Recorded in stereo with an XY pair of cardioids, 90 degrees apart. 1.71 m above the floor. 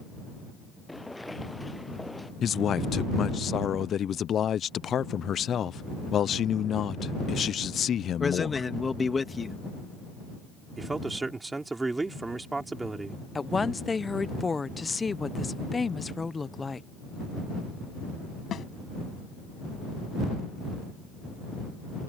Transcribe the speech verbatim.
His wife took much sorrow that he was obliged to part from herself, while she knew not if she should see him more. Razuman will be with you. He felt a certain sense of relief from responsibility. At once they hurried forward to see what this famous road looked like.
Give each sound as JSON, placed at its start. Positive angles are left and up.
{"t": 0.9, "sound": "footsteps", "azimuth_deg": 10}
{"t": 2.4, "sound": "a man speaking", "azimuth_deg": 65}
{"t": 8.2, "sound": "a man speaking", "azimuth_deg": 30}
{"t": 10.8, "sound": "a man speaking", "azimuth_deg": -25}
{"t": 13.3, "sound": "a woman speaking", "azimuth_deg": 30}
{"t": 18.5, "sound": "a snare drum", "azimuth_deg": 70}